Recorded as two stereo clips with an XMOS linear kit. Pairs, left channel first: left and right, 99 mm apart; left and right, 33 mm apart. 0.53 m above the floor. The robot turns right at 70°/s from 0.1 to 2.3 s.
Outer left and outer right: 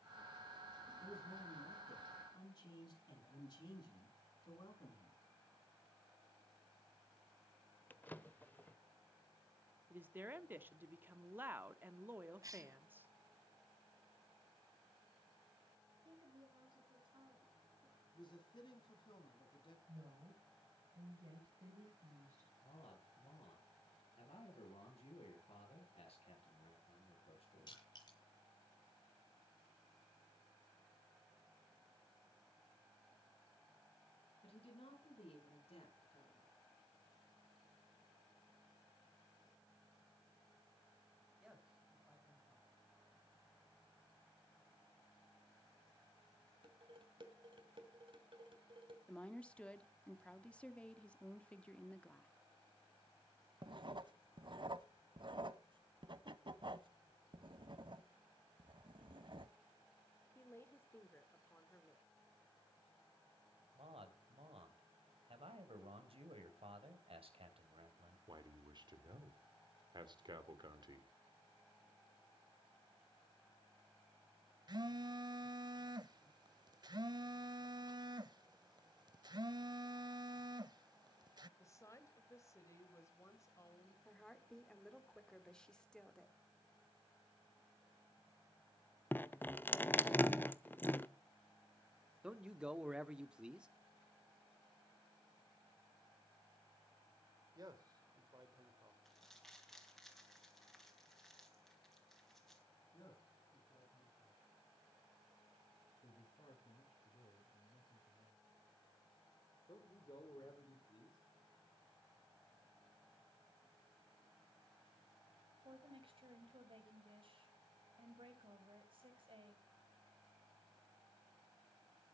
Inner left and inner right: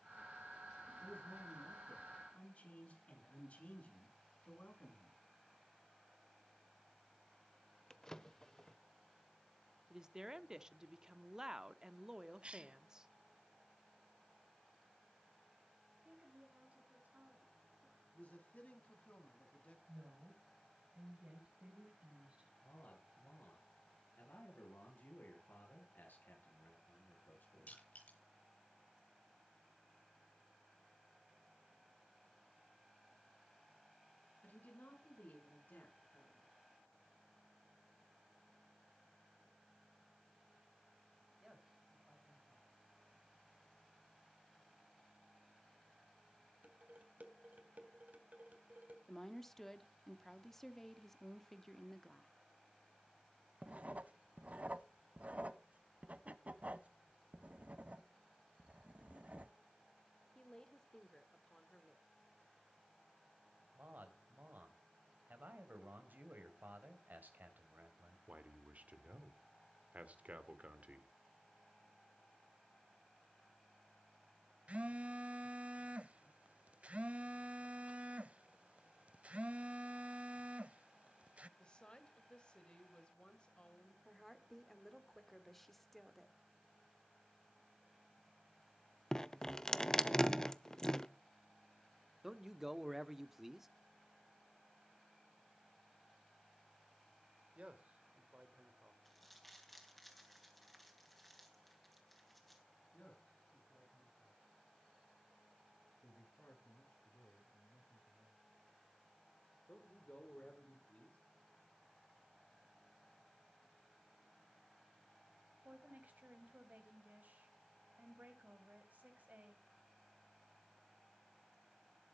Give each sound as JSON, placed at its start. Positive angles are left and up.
{"t": 1.0, "sound": "a man speaking", "azimuth_deg": 40, "distance_m": 7.5}
{"t": 7.9, "sound": "a drawer", "side_deg": 20, "distance_m": 0.6}
{"t": 9.9, "sound": "a woman speaking", "side_deg": -20, "distance_m": 0.8}
{"t": 12.4, "sound": "a cough", "side_deg": -35, "distance_m": 0.7}
{"t": 16.1, "sound": "a woman speaking", "side_deg": -50, "distance_m": 5.0}
{"t": 18.1, "sound": "a man speaking", "side_deg": 50, "distance_m": 3.5}
{"t": 19.9, "sound": "a woman speaking", "side_deg": -30, "distance_m": 6.5}
{"t": 22.6, "sound": "a man speaking", "side_deg": 80, "distance_m": 9.0}
{"t": 27.7, "sound": "crushing", "side_deg": 50, "distance_m": 9.5}
{"t": 34.4, "sound": "a woman speaking", "side_deg": 75, "distance_m": 6.5}
{"t": 41.4, "sound": "a man speaking", "side_deg": -10, "distance_m": 3.0}
{"t": 46.6, "sound": "dishes clattering", "side_deg": -55, "distance_m": 2.5}
{"t": 49.1, "sound": "a woman speaking", "side_deg": 10, "distance_m": 0.9}
{"t": 53.6, "sound": "writing", "side_deg": -55, "distance_m": 0.8}
{"t": 60.4, "sound": "a woman speaking", "side_deg": 20, "distance_m": 1.6}
{"t": 63.8, "sound": "a man speaking", "side_deg": -70, "distance_m": 3.0}
{"t": 68.3, "sound": "a man speaking", "side_deg": -50, "distance_m": 1.7}
{"t": 74.7, "sound": "a phone buzzing", "side_deg": -45, "distance_m": 0.6}
{"t": 81.6, "sound": "a woman speaking", "side_deg": 30, "distance_m": 2.5}
{"t": 84.0, "sound": "a woman speaking", "side_deg": 5, "distance_m": 1.7}
{"t": 89.1, "sound": "dripping", "side_deg": 20, "distance_m": 0.7}
{"t": 92.2, "sound": "a man speaking", "side_deg": -10, "distance_m": 0.9}
{"t": 97.5, "sound": "a man speaking", "side_deg": -40, "distance_m": 2.0}
{"t": 99.0, "sound": "crumpling", "side_deg": 0, "distance_m": 3.5}
{"t": 102.9, "sound": "a man speaking", "side_deg": 50, "distance_m": 5.5}
{"t": 106.0, "sound": "a man speaking", "side_deg": 65, "distance_m": 9.0}
{"t": 109.7, "sound": "a man speaking", "side_deg": 50, "distance_m": 2.0}
{"t": 115.6, "sound": "a woman speaking", "side_deg": -60, "distance_m": 3.0}